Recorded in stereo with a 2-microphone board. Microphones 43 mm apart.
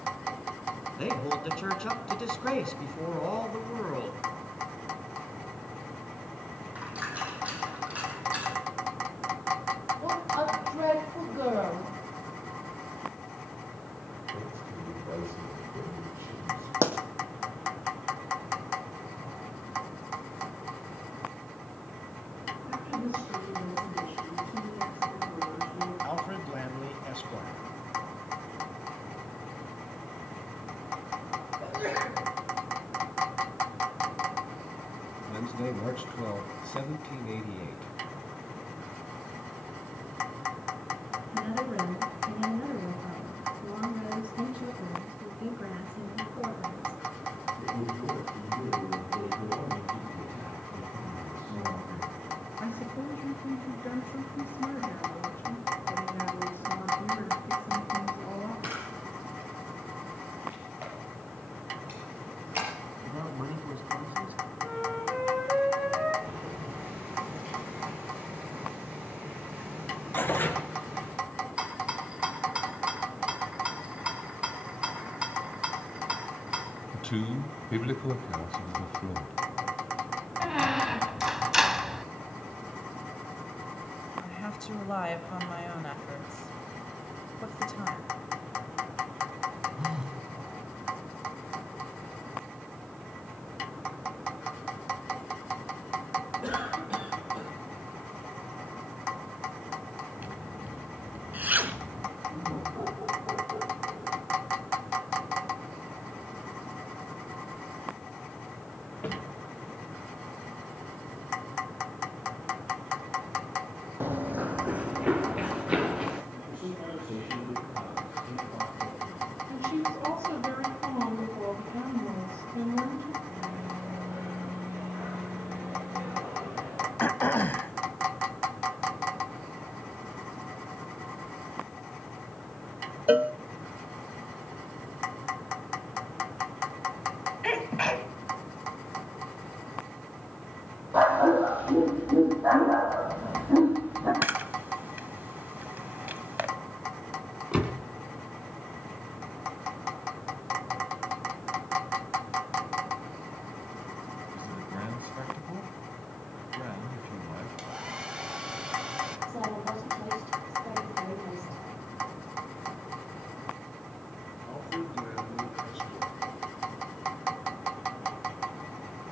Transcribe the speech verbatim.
They hold the church up to disgrace before all the world. What a dreadful girl. Alfred Lamley, Esquire. Wednesday, March twelfth, seventeen eighty-eight. Another row, and yet another row followed. Long rows, then short rows, with good grass and then four rows. I suppose you think you've done something smart now, don't you? Getting that old sod here and fixing things all up. Without money for his classes? Two biblical accounts of the fulfillment. I have to rely upon my own efforts. What's the time? And she was also very fond of all the animals, and weren't you? Is it a grand spectacle? Grand, if you like. Sat on button toast, spread with very moist. Alfred Lamley, Esquire.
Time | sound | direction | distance
1.0 | a man speaking | 20° left (ahead or behind) | 2 m
6.8 | a dropped coin | 35° right (ahead or behind) | 3.5 m
10.0 | a woman speaking | 60° right (ahead or behind) | 7 m
14.3 | a man speaking | 65° right (ahead or behind) | 8 m
16.8 | a pop | 70° right (ahead or behind) | 1.6 m
22.7 | a woman speaking | 45° right (ahead or behind) | 6.5 m
26.0 | a man speaking | 25° left (ahead or behind) | 1.5 m
31.6 | a sneeze | 40° right (ahead or behind) | 4.5 m
35.3 | a man speaking | 25° left (ahead or behind) | 1.1 m
41.3 | a woman speaking | 30° right (ahead or behind) | 3.5 m
47.6 | a man speaking | 70° right (ahead or behind) | 9 m
52.6 | a woman speaking | 55° left (ahead or behind) | 4.5 m
58.6 | a camera shutter | 50° right (ahead or behind) | 5.5 m
63.0 | a man speaking | 40° right (ahead or behind) | 1.6 m
64.6 | a flute | 50° right (ahead or behind) | 9 m
66.2 | boiling | 40° right (ahead or behind) | 9 m
70.1 | tearing paper | 50° left (ahead or behind) | 2 m
71.6 | a rattle | 30° right (ahead or behind) | 1.9 m
76.9 | a man speaking | 20° left (ahead or behind) | 0.9 m
80.4 | a squeak | 10° right (ahead or behind) | 0.5 m
84.2 | a woman speaking | 15° left (ahead or behind) | 1.0 m
89.8 | a phone buzzing | 20° right (ahead or behind) | 0.9 m
96.4 | a cough | 35° right (ahead or behind) | 8 m
100.2 | a zipper | 45° right (ahead or behind) | 1.0 m
102.3 | laughter | 85° right | 9 m
109.0 | a thud | 40° left (ahead or behind) | 4.5 m
114.0 | running footsteps | 55° right (ahead or behind) | 0.6 m
116.3 | a man speaking | 45° right (ahead or behind) | 7 m
119.5 | a woman speaking | 75° right (ahead or behind) | 6.5 m
123.3 | a microwave | 60° right (ahead or behind) | 7.5 m
127.0 | throat clearing | 50° left (ahead or behind) | 0.5 m
133.1 | a cowbell | 45° right (ahead or behind) | 0.5 m
137.4 | a sneeze | 15° left (ahead or behind) | 1.4 m
140.9 | a dog barking | 40° right (ahead or behind) | 5 m
144.2 | a camera shutter | 50° right (ahead or behind) | 0.5 m
147.5 | a door slam | 20° right (ahead or behind) | 2 m
154.3 | a man speaking | 40° right (ahead or behind) | 1.5 m
157.6 | a hair dryer | 20° right (ahead or behind) | 1.2 m
159.3 | a woman speaking | 50° right (ahead or behind) | 10 m
164.4 | a man speaking | 10° right (ahead or behind) | 4.5 m